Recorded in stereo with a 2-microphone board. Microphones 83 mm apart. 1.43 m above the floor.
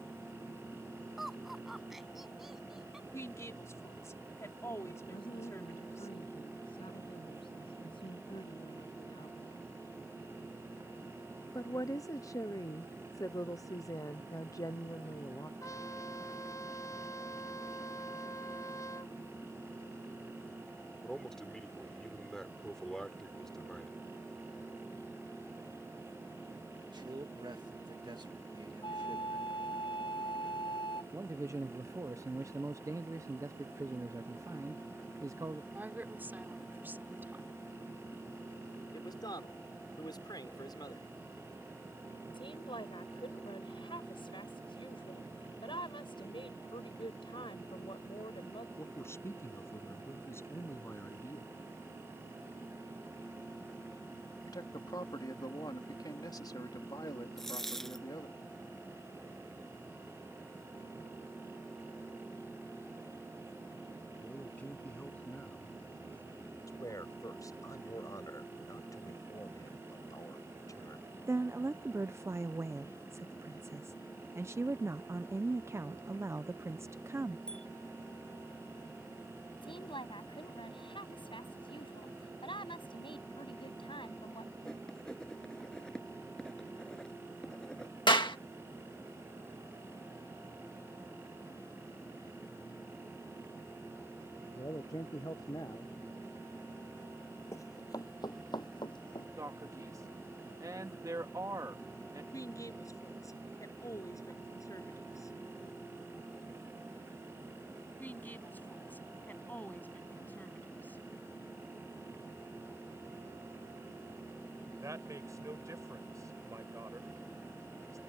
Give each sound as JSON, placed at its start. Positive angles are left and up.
{"t": 1.2, "sound": "laughter", "side_deg": -5}
{"t": 3.1, "sound": "a woman speaking", "side_deg": 35}
{"t": 5.1, "sound": "a woman speaking", "side_deg": 90}
{"t": 11.5, "sound": "a woman speaking", "side_deg": 45}
{"t": 15.6, "sound": "a trumpet", "side_deg": 40}
{"t": 21.0, "sound": "a man speaking", "side_deg": 5}
{"t": 26.8, "sound": "a man speaking", "side_deg": -60}
{"t": 28.8, "sound": "a flute", "side_deg": 70}
{"t": 31.1, "sound": "a man speaking", "side_deg": -40}
{"t": 35.7, "sound": "a woman speaking", "side_deg": -20}
{"t": 38.9, "sound": "a man speaking", "side_deg": 55}
{"t": 42.3, "sound": "a woman speaking", "side_deg": 80}
{"t": 48.8, "sound": "a man speaking", "side_deg": 30}
{"t": 54.5, "sound": "a man speaking", "side_deg": 50}
{"t": 57.4, "sound": "a dropped coin", "side_deg": 5}
{"t": 64.2, "sound": "a man speaking", "side_deg": 15}
{"t": 66.7, "sound": "a man speaking", "side_deg": 45}
{"t": 71.3, "sound": "a woman speaking", "side_deg": -30}
{"t": 77.5, "sound": "a bicycle bell", "side_deg": 10}
{"t": 79.6, "sound": "a woman speaking", "side_deg": 80}
{"t": 84.7, "sound": "writing", "side_deg": 10}
{"t": 88.1, "sound": "a clap", "side_deg": 70}
{"t": 94.5, "sound": "a man speaking", "side_deg": 45}
{"t": 97.5, "sound": "running footsteps", "side_deg": 35}
{"t": 99.4, "sound": "a man speaking", "side_deg": -45}
{"t": 102.3, "sound": "a woman speaking", "side_deg": 40}
{"t": 108.0, "sound": "a woman speaking", "side_deg": 20}
{"t": 114.8, "sound": "a woman speaking", "side_deg": -40}